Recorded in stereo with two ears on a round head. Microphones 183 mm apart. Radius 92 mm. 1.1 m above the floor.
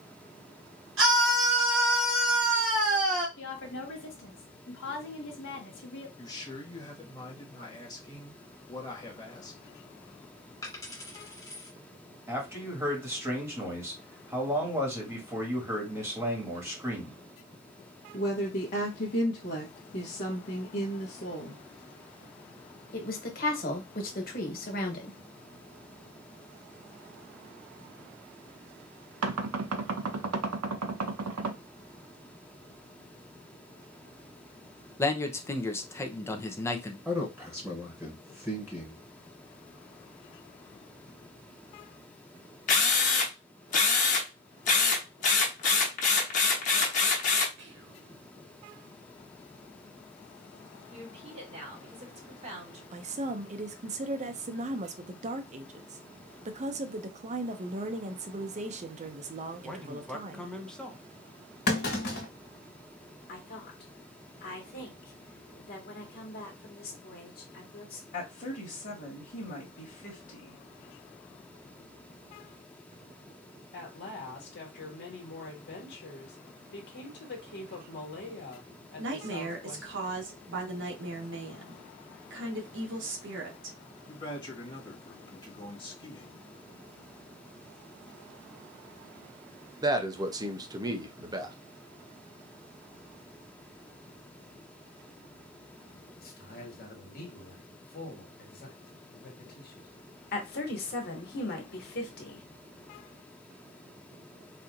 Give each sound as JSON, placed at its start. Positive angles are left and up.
{"t": 1.0, "sound": "a scream", "side_deg": -70, "distance_m": 1.9}
{"t": 3.4, "sound": "a woman speaking", "side_deg": 65, "distance_m": 1.7}
{"t": 6.2, "sound": "a man speaking", "side_deg": 20, "distance_m": 1.6}
{"t": 10.6, "sound": "a dropped coin", "side_deg": 20, "distance_m": 1.6}
{"t": 12.3, "sound": "a man speaking", "side_deg": -15, "distance_m": 2.0}
{"t": 18.1, "sound": "a woman speaking", "side_deg": 50, "distance_m": 1.1}
{"t": 22.9, "sound": "a woman speaking", "side_deg": 45, "distance_m": 1.2}
{"t": 29.2, "sound": "knocking", "side_deg": -75, "distance_m": 0.6}
{"t": 35.0, "sound": "a man speaking", "side_deg": 15, "distance_m": 0.7}
{"t": 37.0, "sound": "a man speaking", "side_deg": 0, "distance_m": 0.8}
{"t": 42.7, "sound": "a drill", "side_deg": 40, "distance_m": 1.0}
{"t": 47.6, "sound": "whispering", "side_deg": -60, "distance_m": 1.3}
{"t": 50.9, "sound": "a woman speaking", "side_deg": -30, "distance_m": 2.5}
{"t": 52.9, "sound": "a woman speaking", "side_deg": -35, "distance_m": 0.5}
{"t": 59.6, "sound": "a man speaking", "side_deg": 5, "distance_m": 0.9}
{"t": 61.7, "sound": "a clunk", "side_deg": 55, "distance_m": 1.5}
{"t": 63.3, "sound": "a woman speaking", "side_deg": 50, "distance_m": 1.7}
{"t": 68.1, "sound": "a woman speaking", "side_deg": 45, "distance_m": 1.6}
{"t": 73.7, "sound": "a woman speaking", "side_deg": 55, "distance_m": 1.6}
{"t": 79.0, "sound": "a woman speaking", "side_deg": -65, "distance_m": 1.3}
{"t": 84.1, "sound": "a man speaking", "side_deg": 25, "distance_m": 1.6}
{"t": 89.8, "sound": "a man speaking", "side_deg": -20, "distance_m": 0.7}
{"t": 96.2, "sound": "a man speaking", "side_deg": 50, "distance_m": 1.8}
{"t": 100.3, "sound": "a woman speaking", "side_deg": 50, "distance_m": 1.2}